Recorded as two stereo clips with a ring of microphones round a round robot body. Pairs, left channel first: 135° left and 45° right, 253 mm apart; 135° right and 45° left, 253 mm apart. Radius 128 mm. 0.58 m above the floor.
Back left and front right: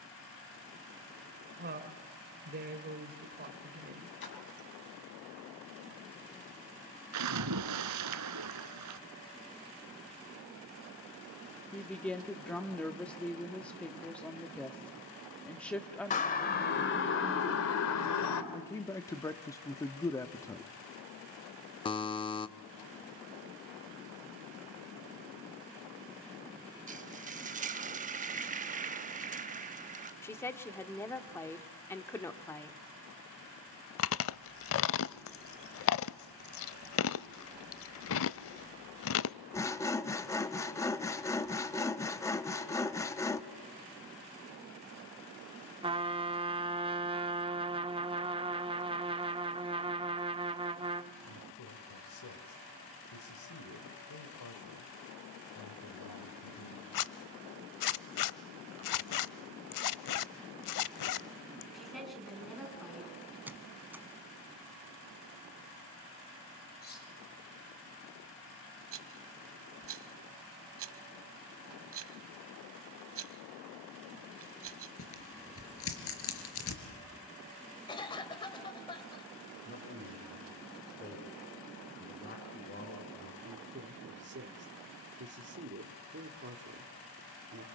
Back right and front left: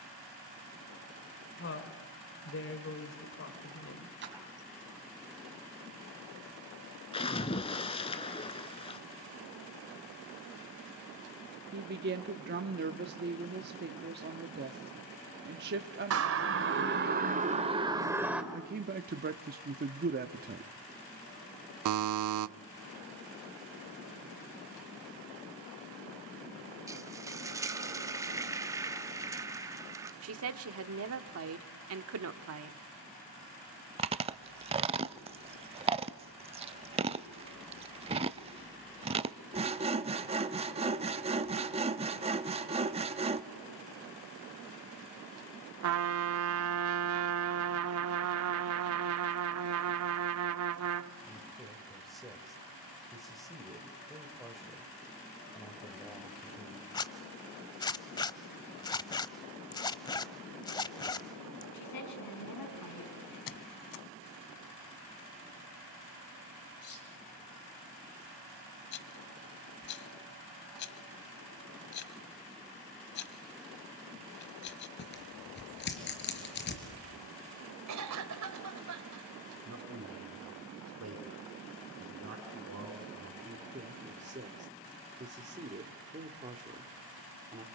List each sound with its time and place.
1.6 s a woman speaking: 95° right, 2.5 m
4.2 s a splash: 90° left, 5.5 m
7.1 s a splash: 65° right, 1.2 m
11.7 s a woman speaking: 55° left, 1.0 m
16.1 s a siren: 75° left, 3 m; by 18.4 s 130° left, 2.5 m
18.5 s a man speaking: 65° left, 0.7 m
21.9 s a buzzer: 65° left, 0.5 m
26.9 s frying: 25° right, 0.9 m
30.2 s a woman speaking: 55° left, 1.3 m
34.0 s chewing: 110° left, 0.5 m
39.5 s sawing: 70° left, 1.0 m
45.8 s a trumpet: 25° left, 0.7 m
51.2 s a man speaking: 135° left, 2.5 m
56.9 s a zipper: 150° left, 0.9 m
61.7 s a woman speaking: 135° right, 6.5 m
63.5 s a squeak: 130° right, 1.0 m
66.8 s cutlery clinking: 170° right, 7 m
68.9 s a rattle: 85° right, 1.0 m
75.0 s tearing paper: 175° left, 4 m
77.9 s a cough: 65° left, 2.5 m
79.7 s a man speaking: 80° left, 6.5 m
83.4 s a man speaking: 10° right, 1.7 m